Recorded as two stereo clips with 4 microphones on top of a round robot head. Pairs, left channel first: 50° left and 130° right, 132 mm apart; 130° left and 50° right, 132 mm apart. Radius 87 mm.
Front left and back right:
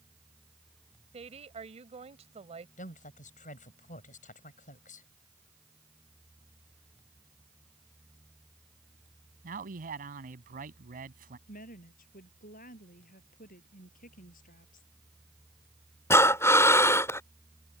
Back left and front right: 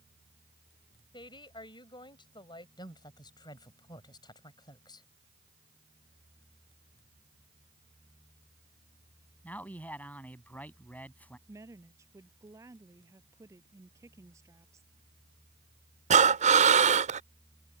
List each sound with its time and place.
1.1 s a woman speaking: 175° right
2.8 s a woman speaking: 70° left
9.4 s a man speaking: 150° right
11.5 s a woman speaking: 25° left
16.1 s breathing: 20° right